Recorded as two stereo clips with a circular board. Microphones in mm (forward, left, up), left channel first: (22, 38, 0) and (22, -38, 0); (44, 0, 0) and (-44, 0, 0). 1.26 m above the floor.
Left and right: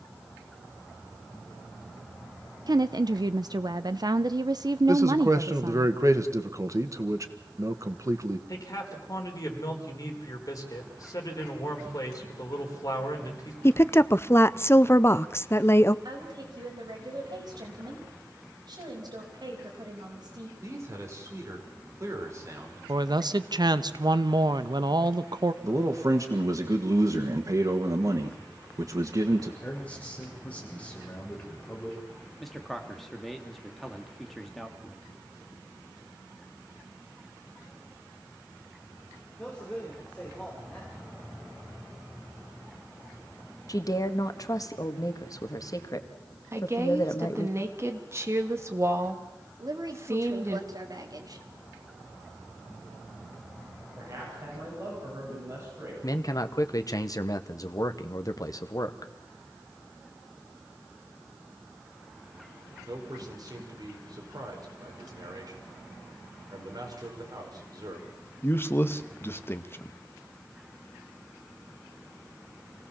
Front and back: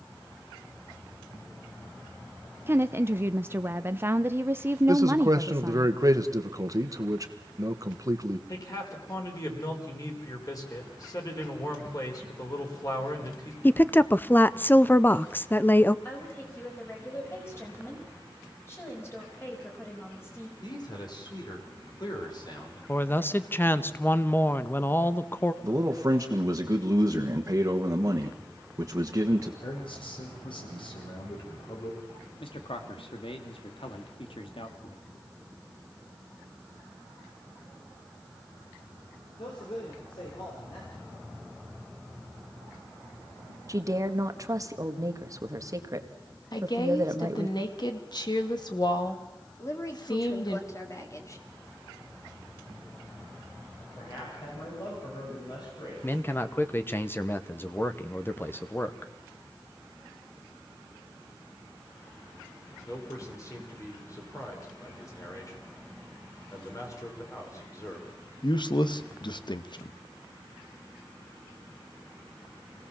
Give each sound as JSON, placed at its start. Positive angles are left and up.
{"t": 2.7, "sound": "a woman speaking", "azimuth_deg": -115, "distance_m": 0.6}
{"t": 4.9, "sound": "a man speaking", "azimuth_deg": -135, "distance_m": 1.4}
{"t": 8.5, "sound": "a man speaking", "azimuth_deg": 45, "distance_m": 4.0}
{"t": 13.6, "sound": "a woman speaking", "azimuth_deg": 55, "distance_m": 0.5}
{"t": 16.1, "sound": "a woman speaking", "azimuth_deg": -60, "distance_m": 6.0}
{"t": 20.6, "sound": "a man speaking", "azimuth_deg": -40, "distance_m": 5.0}
{"t": 22.9, "sound": "a man speaking", "azimuth_deg": -65, "distance_m": 0.9}
{"t": 25.6, "sound": "a man speaking", "azimuth_deg": -125, "distance_m": 1.6}
{"t": 29.6, "sound": "a man speaking", "azimuth_deg": 20, "distance_m": 6.5}
{"t": 32.4, "sound": "a man speaking", "azimuth_deg": 0, "distance_m": 2.5}
{"t": 39.4, "sound": "a man speaking", "azimuth_deg": 15, "distance_m": 4.5}
{"t": 43.7, "sound": "a woman speaking", "azimuth_deg": 130, "distance_m": 1.3}
{"t": 46.5, "sound": "a woman speaking", "azimuth_deg": -35, "distance_m": 2.0}
{"t": 49.6, "sound": "a woman speaking", "azimuth_deg": -55, "distance_m": 3.0}
{"t": 54.0, "sound": "a man speaking", "azimuth_deg": -35, "distance_m": 9.0}
{"t": 56.0, "sound": "a man speaking", "azimuth_deg": 60, "distance_m": 1.1}
{"t": 62.9, "sound": "a man speaking", "azimuth_deg": -55, "distance_m": 5.0}
{"t": 68.4, "sound": "a man speaking", "azimuth_deg": 30, "distance_m": 1.2}